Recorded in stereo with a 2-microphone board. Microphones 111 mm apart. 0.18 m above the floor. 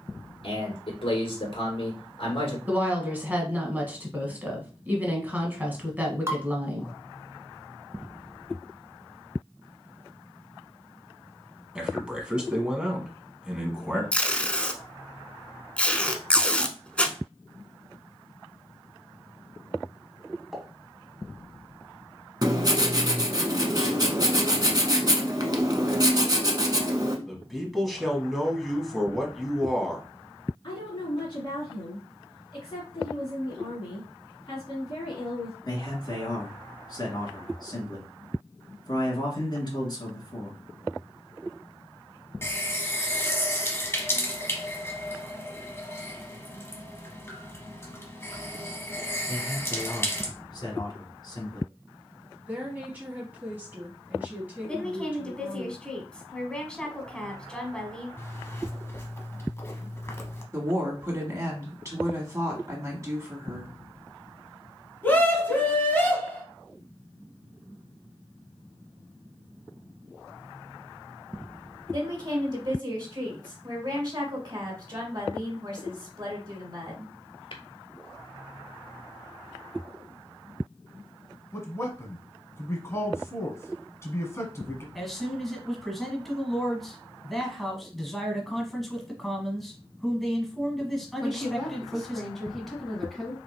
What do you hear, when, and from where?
0.4 s a man speaking: 65° left (ahead or behind), 2.5 m
2.7 s a woman speaking: 15° right (ahead or behind), 1.2 m
6.3 s dishes clattering: 25° right (ahead or behind), 1.1 m
11.8 s a man speaking: 10° right (ahead or behind), 1.1 m
14.1 s tape being pulled: 10° left (ahead or behind), 0.6 m
20.5 s a pop: 5° right (ahead or behind), 1.2 m
22.4 s writing: 40° right (ahead or behind), 0.8 m
27.3 s a man speaking: centre (ahead or behind), 1.1 m
30.6 s a woman speaking: 50° left (ahead or behind), 2 m
35.6 s a man speaking: 45° left (ahead or behind), 2.5 m
42.4 s a running tap: 25° left (ahead or behind), 1.0 m
49.3 s a man speaking: 45° left (ahead or behind), 1.7 m
52.4 s a woman speaking: 15° right (ahead or behind), 1.0 m
54.7 s a woman speaking: 10° left (ahead or behind), 1.1 m
58.2 s a zipper: 25° left (ahead or behind), 0.8 m
60.5 s a woman speaking: 30° right (ahead or behind), 1.5 m
65.0 s a scream: 20° left (ahead or behind), 1.4 m
71.9 s a woman speaking: 40° right (ahead or behind), 1.8 m
77.5 s tapping: 55° left (ahead or behind), 0.9 m
81.5 s a man speaking: 25° left (ahead or behind), 1.2 m
85.0 s a man speaking: centre (ahead or behind), 1.4 m
91.2 s a woman speaking: centre (ahead or behind), 1.8 m